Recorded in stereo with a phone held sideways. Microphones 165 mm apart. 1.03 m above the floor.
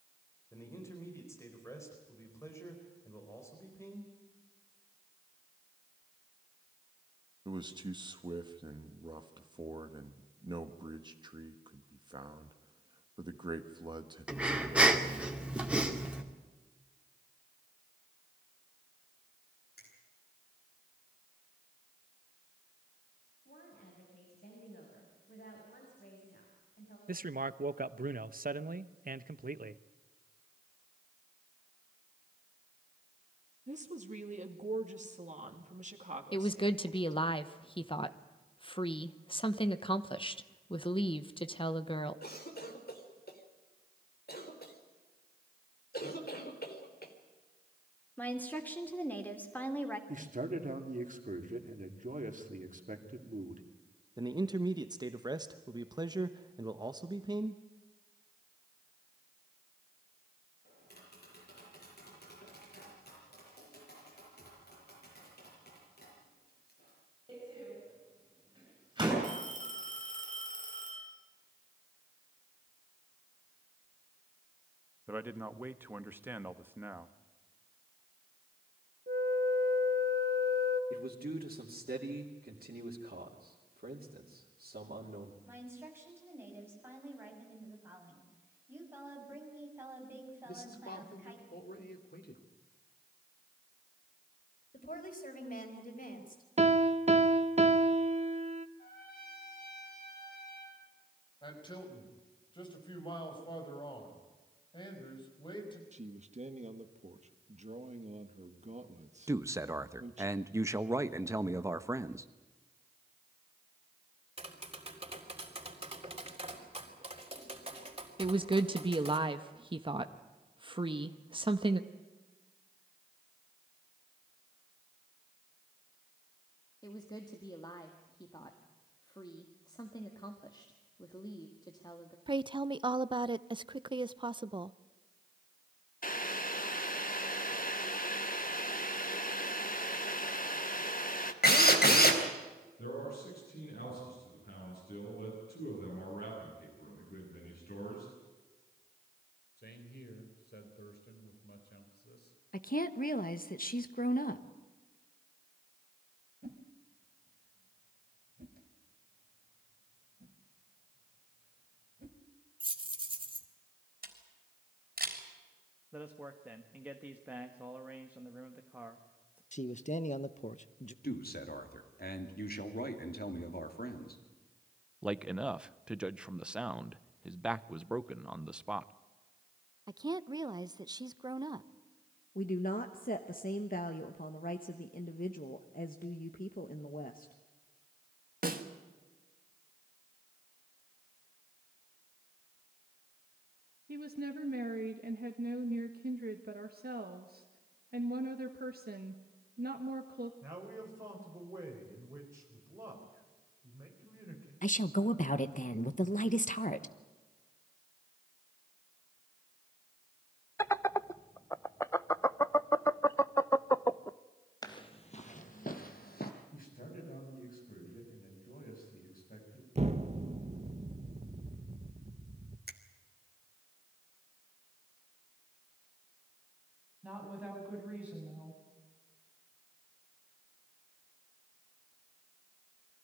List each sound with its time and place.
0.5 s a man speaking: 15° left (ahead or behind), 4.5 m
7.5 s a man speaking: 25° right (ahead or behind), 1.2 m
14.3 s breathing: 5° right (ahead or behind), 2.5 m
19.8 s a finger snap: 80° left, 9 m
23.4 s a woman speaking: 80° left, 6 m
27.1 s a man speaking: 60° right (ahead or behind), 0.8 m
33.7 s a woman speaking: 45° right (ahead or behind), 2 m
36.3 s a woman speaking: 30° left (ahead or behind), 1.0 m
42.2 s a cough: 70° left (ahead or behind), 4.5 m
48.2 s a woman speaking: 10° left (ahead or behind), 3 m
50.1 s a man speaking: 50° right (ahead or behind), 2.5 m
54.2 s a man speaking: 25° right (ahead or behind), 1.0 m
60.6 s tapping: 80° left, 9.5 m
67.3 s a door slam: 25° right (ahead or behind), 8.5 m
69.2 s a phone ringing: 50° left (ahead or behind), 6 m
75.1 s a man speaking: 15° right (ahead or behind), 1.1 m
79.1 s a flute: 70° right (ahead or behind), 2.5 m
80.9 s a man speaking: 60° right (ahead or behind), 3 m
85.5 s a woman speaking: 15° right (ahead or behind), 6.5 m
90.5 s a man speaking: 70° left (ahead or behind), 3 m
94.7 s a woman speaking: 55° left (ahead or behind), 4.5 m
96.6 s a piano: 40° right (ahead or behind), 1.0 m
98.8 s a trumpet: 65° left (ahead or behind), 7.5 m
101.4 s a man speaking: 30° left (ahead or behind), 5 m
105.9 s a man speaking: 45° right (ahead or behind), 1.7 m
109.3 s a man speaking: 15° right (ahead or behind), 1.0 m
114.4 s tapping: 35° right (ahead or behind), 4 m
118.2 s a woman speaking: 30° right (ahead or behind), 0.9 m
126.8 s a woman speaking: 25° left (ahead or behind), 1.7 m
132.3 s a woman speaking: 30° right (ahead or behind), 0.6 m
136.0 s boiling: 55° left (ahead or behind), 1.7 m
141.4 s a drill: 70° left (ahead or behind), 3.5 m
142.8 s a man speaking: 70° left (ahead or behind), 9.5 m
149.6 s a man speaking: 80° left, 4 m
152.5 s a woman speaking: 60° left (ahead or behind), 1.2 m
156.4 s a whoosh: 65° right (ahead or behind), 2 m
162.6 s keys jangling: 30° right (ahead or behind), 1.8 m
164.0 s a camera shutter: 65° right (ahead or behind), 3.5 m
165.9 s a man speaking: 10° right (ahead or behind), 1.4 m
169.5 s a man speaking: 45° left (ahead or behind), 0.9 m
171.0 s a man speaking: 65° left (ahead or behind), 2.5 m
175.0 s a man speaking: 5° right (ahead or behind), 0.6 m
179.9 s a woman speaking: 25° right (ahead or behind), 0.7 m
182.3 s a woman speaking: 60° left (ahead or behind), 1.1 m
188.4 s a snare drum: 60° right (ahead or behind), 1.8 m
193.9 s a woman speaking: 70° right (ahead or behind), 1.5 m
200.4 s a man speaking: 15° right (ahead or behind), 5 m
204.6 s a woman speaking: 50° left (ahead or behind), 1.0 m
210.6 s laughter: 15° left (ahead or behind), 0.6 m
214.6 s footsteps: 25° left (ahead or behind), 1.6 m; by 216.3 s 65° left (ahead or behind), 3 m
216.5 s a man speaking: 60° left (ahead or behind), 7.5 m
219.8 s an explosion: 40° right (ahead or behind), 1.1 m
222.7 s a finger snap: 75° right (ahead or behind), 1.6 m
227.0 s a woman speaking: 10° right (ahead or behind), 7.5 m